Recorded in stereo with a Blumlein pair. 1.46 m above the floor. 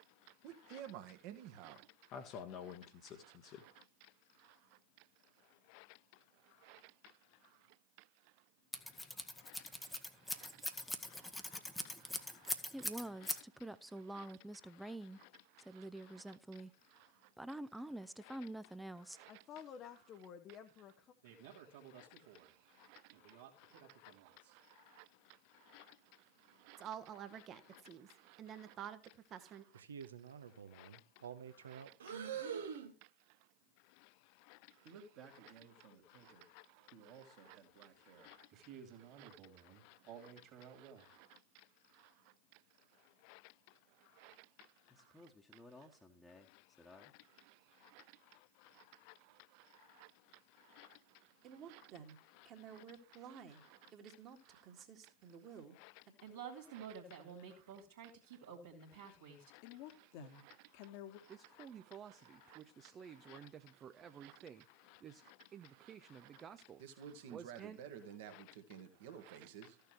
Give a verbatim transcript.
What am I, anyhow? I saw no inconsistency. It was to put up so long with Mister Vrain, said Lydia resentfully. But I'm honest, if I'm nothing else. I followed afterward the Emperor... Co- They've never troubled us before, and we ought to put up with them once. It's all I'll ever get, it seems. And then the thought of the professor... And- if he is an honorable man, all may turn out... He looked back again from the painter, who also had black hair. If he is an honorable man, all may turn out well. I suppose we should know it all someday, said I. In what, then, can their worth lie, if it is not to consist in the will? And love is the motive that will make both try to keep open the pathways. In what, then, can their worth... This holy philosophy to which the slaves were indebted for everything, this invocation of the gospel... This wood seems rather an... better than that we took in at Yellow Faces.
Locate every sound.
0.4 s a man speaking: 45° right, 1.3 m
2.1 s a man speaking: 35° left, 1.1 m
8.7 s scissors: straight ahead, 1.0 m
12.7 s a woman speaking: 5° right, 0.6 m
19.3 s a woman speaking: 30° left, 0.8 m
21.2 s a man speaking: 55° right, 1.9 m
26.8 s a woman speaking: 30° right, 1.1 m
29.7 s a man speaking: 65° right, 0.9 m
32.0 s breathing: 60° right, 1.1 m
34.9 s a man speaking: 45° right, 2.0 m
38.5 s a man speaking: 35° right, 2.5 m
44.9 s a man speaking: 10° left, 1.3 m
51.4 s a woman speaking: 35° right, 2.0 m
56.2 s a woman speaking: 60° right, 2.5 m
59.6 s a woman speaking: 45° left, 1.5 m
61.3 s a man speaking: 25° right, 0.6 m
66.8 s a man speaking: 50° right, 1.6 m